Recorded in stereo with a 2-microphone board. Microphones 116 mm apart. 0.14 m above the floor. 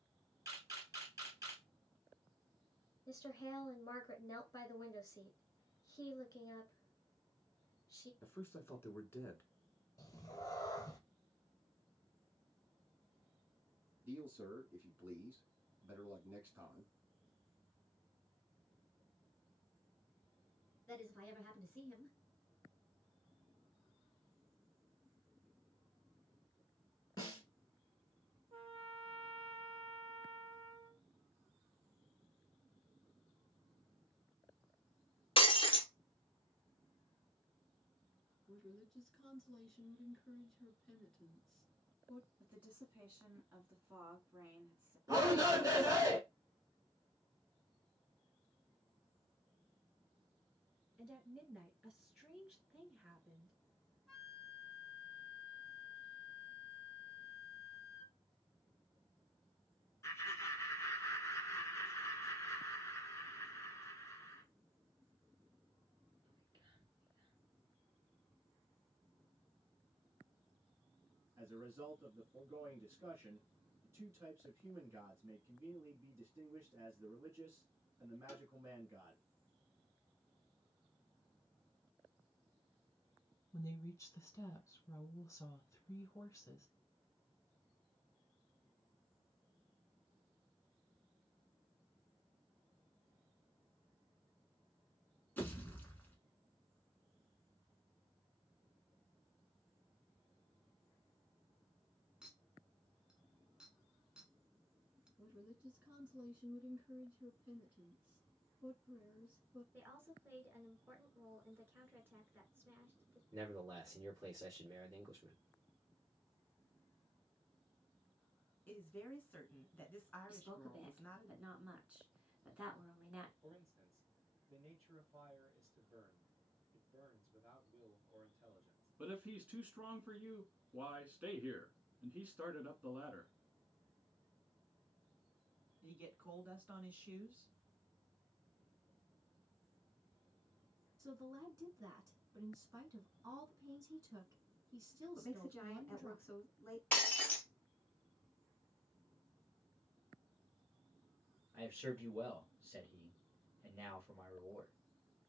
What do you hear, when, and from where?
0.5 s a camera shutter: 30° right (ahead or behind), 1.7 m
3.1 s a woman speaking: 35° left (ahead or behind), 1.5 m
8.2 s a man speaking: 20° left (ahead or behind), 1.2 m
10.0 s a cat meowing: 30° left (ahead or behind), 0.7 m
14.0 s a man speaking: 20° right (ahead or behind), 1.2 m
20.9 s a woman speaking: centre (ahead or behind), 1.5 m
27.2 s a snare drum: 35° left (ahead or behind), 1.9 m
28.5 s a trumpet: 60° right (ahead or behind), 0.6 m
35.4 s breaking glass: 55° left (ahead or behind), 0.8 m
38.5 s a woman speaking: 5° left (ahead or behind), 1.5 m
42.4 s a woman speaking: 15° right (ahead or behind), 1.3 m
45.1 s a shout: 30° right (ahead or behind), 1.4 m
51.0 s a woman speaking: 10° right (ahead or behind), 2.5 m
54.1 s a flute: centre (ahead or behind), 1.7 m
60.0 s laughter: 25° left (ahead or behind), 1.3 m
66.2 s whispering: 45° right (ahead or behind), 2.5 m
71.4 s a man speaking: 25° right (ahead or behind), 1.3 m
78.3 s tapping: 25° left (ahead or behind), 1.8 m
83.5 s a woman speaking: 30° left (ahead or behind), 1.2 m
95.4 s a pop: 15° left (ahead or behind), 1.0 m
102.2 s a clink: 5° right (ahead or behind), 0.9 m
105.2 s a woman speaking: 15° right (ahead or behind), 1.2 m
109.7 s a woman speaking: 20° right (ahead or behind), 1.6 m
113.3 s a man speaking: 35° right (ahead or behind), 2 m
118.7 s a woman speaking: 15° left (ahead or behind), 1.3 m
120.3 s a woman speaking: 10° right (ahead or behind), 1.3 m
123.4 s a man speaking: 30° right (ahead or behind), 2.5 m
129.0 s a man speaking: 15° right (ahead or behind), 1.2 m
135.8 s a man speaking: 15° right (ahead or behind), 1.1 m
141.0 s a woman speaking: 30° right (ahead or behind), 1.3 m
145.2 s a woman speaking: 15° left (ahead or behind), 1.4 m
146.9 s breaking glass: 15° left (ahead or behind), 1.7 m
151.5 s a man speaking: 25° right (ahead or behind), 2.0 m